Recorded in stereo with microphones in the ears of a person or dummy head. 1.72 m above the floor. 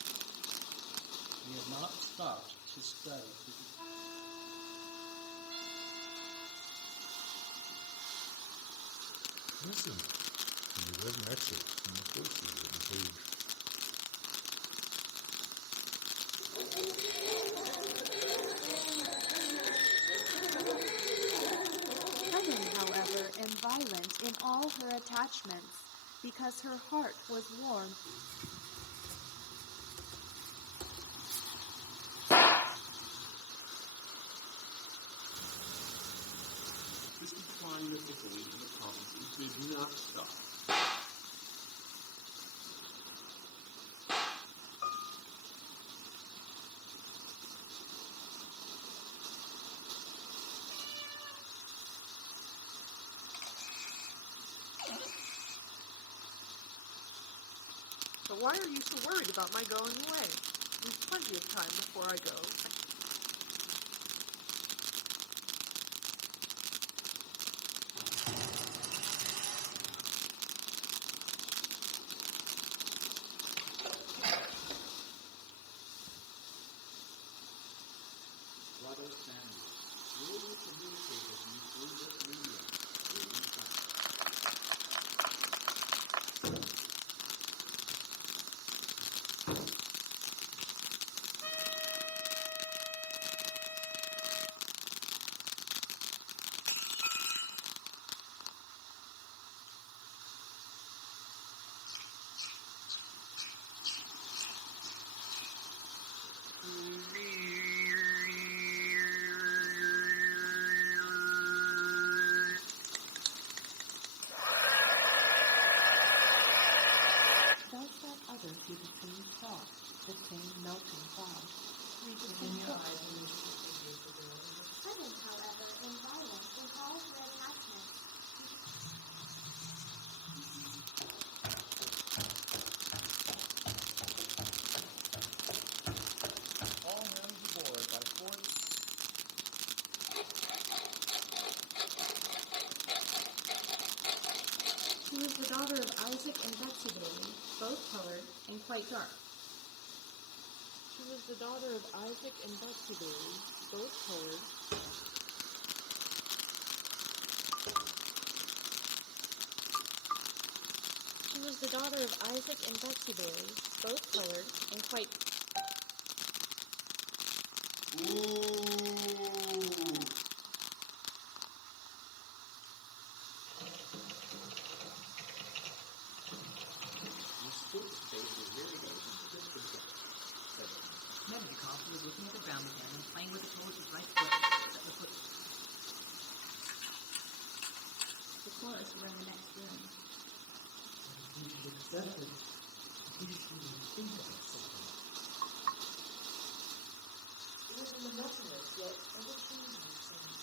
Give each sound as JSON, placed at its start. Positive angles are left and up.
{"t": 1.4, "sound": "a man speaking", "side_deg": -40, "distance_m": 3.0}
{"t": 3.8, "sound": "a flute", "side_deg": -10, "distance_m": 3.5}
{"t": 5.5, "sound": "a trumpet", "side_deg": -30, "distance_m": 8.5}
{"t": 9.6, "sound": "a man speaking", "side_deg": 80, "distance_m": 0.8}
{"t": 16.4, "sound": "a squeak", "side_deg": 40, "distance_m": 3.5}
{"t": 22.3, "sound": "a woman speaking", "side_deg": 50, "distance_m": 0.9}
{"t": 28.1, "sound": "writing", "side_deg": -50, "distance_m": 2.0}
{"t": 32.3, "sound": "a gunshot", "side_deg": 15, "distance_m": 0.7}
{"t": 35.3, "sound": "ticking", "side_deg": -75, "distance_m": 0.9}
{"t": 37.2, "sound": "a man speaking", "side_deg": 40, "distance_m": 3.0}
{"t": 40.7, "sound": "a gunshot", "side_deg": 0, "distance_m": 1.0}
{"t": 44.8, "sound": "a piano", "side_deg": 50, "distance_m": 1.6}
{"t": 50.7, "sound": "a cat meowing", "side_deg": -30, "distance_m": 1.3}
{"t": 53.3, "sound": "a camera shutter", "side_deg": 55, "distance_m": 4.5}
{"t": 54.8, "sound": "a cupboard door", "side_deg": 45, "distance_m": 1.6}
{"t": 58.3, "sound": "a woman speaking", "side_deg": 75, "distance_m": 0.7}
{"t": 68.0, "sound": "keys jangling", "side_deg": -50, "distance_m": 4.0}
{"t": 73.6, "sound": "a sneeze", "side_deg": -35, "distance_m": 9.0}
{"t": 78.8, "sound": "a man speaking", "side_deg": 40, "distance_m": 5.0}
{"t": 83.8, "sound": "a clap", "side_deg": -30, "distance_m": 1.9}
{"t": 86.4, "sound": "a cupboard door", "side_deg": 70, "distance_m": 7.0}
{"t": 91.4, "sound": "a trumpet", "side_deg": 15, "distance_m": 4.5}
{"t": 96.7, "sound": "dishes clattering", "side_deg": 15, "distance_m": 1.9}
{"t": 101.9, "sound": "chewing", "side_deg": 25, "distance_m": 10.0}
{"t": 106.6, "sound": "singing", "side_deg": -60, "distance_m": 0.8}
{"t": 112.7, "sound": "a finger snap", "side_deg": -60, "distance_m": 0.8}
{"t": 114.2, "sound": "a hair dryer", "side_deg": 20, "distance_m": 0.9}
{"t": 117.7, "sound": "a woman speaking", "side_deg": 15, "distance_m": 3.0}
{"t": 122.3, "sound": "a woman speaking", "side_deg": 70, "distance_m": 8.5}
{"t": 124.8, "sound": "a woman speaking", "side_deg": 50, "distance_m": 4.5}
{"t": 128.7, "sound": "writing", "side_deg": 70, "distance_m": 9.0}
{"t": 131.0, "sound": "running footsteps", "side_deg": 70, "distance_m": 6.5}
{"t": 136.8, "sound": "a man speaking", "side_deg": -55, "distance_m": 1.7}
{"t": 138.5, "sound": "a bicycle bell", "side_deg": 70, "distance_m": 9.0}
{"t": 140.1, "sound": "an alarm clock", "side_deg": 50, "distance_m": 2.0}
{"t": 145.1, "sound": "a woman speaking", "side_deg": -20, "distance_m": 3.0}
{"t": 150.9, "sound": "a woman speaking", "side_deg": 40, "distance_m": 1.2}
{"t": 154.7, "sound": "a thud", "side_deg": -45, "distance_m": 3.0}
{"t": 157.5, "sound": "knocking", "side_deg": 10, "distance_m": 0.8}
{"t": 161.3, "sound": "a woman speaking", "side_deg": -30, "distance_m": 0.7}
{"t": 164.1, "sound": "a cowbell", "side_deg": -25, "distance_m": 1.3}
{"t": 165.6, "sound": "a piano", "side_deg": -15, "distance_m": 4.0}
{"t": 167.9, "sound": "a shout", "side_deg": 50, "distance_m": 10.0}
{"t": 173.5, "sound": "typing on a keyboard", "side_deg": -35, "distance_m": 6.0}
{"t": 177.4, "sound": "a man speaking", "side_deg": 80, "distance_m": 5.0}
{"t": 181.2, "sound": "a man speaking", "side_deg": 80, "distance_m": 3.0}
{"t": 184.2, "sound": "a car horn", "side_deg": 0, "distance_m": 5.0}
{"t": 186.4, "sound": "a dropped coin", "side_deg": 45, "distance_m": 1.5}
{"t": 188.4, "sound": "a woman speaking", "side_deg": 25, "distance_m": 2.5}
{"t": 191.1, "sound": "a woman speaking", "side_deg": 70, "distance_m": 5.5}
{"t": 195.4, "sound": "knocking", "side_deg": -65, "distance_m": 1.7}
{"t": 197.7, "sound": "a woman speaking", "side_deg": 25, "distance_m": 9.5}